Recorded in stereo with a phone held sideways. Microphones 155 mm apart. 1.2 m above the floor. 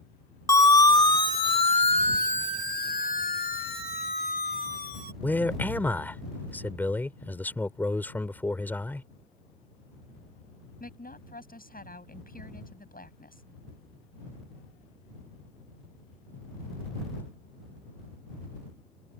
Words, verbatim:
"Where am I?" said Billy, as the smoke rose from before his eye. McNutt thrust his head out and peered into the blackness.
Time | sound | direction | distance
0.5 | a siren | 20° left (ahead or behind) | ?
5.2 | a man speaking | 10° left (ahead or behind) | ?
10.8 | a woman speaking | 65° left (ahead or behind) | ?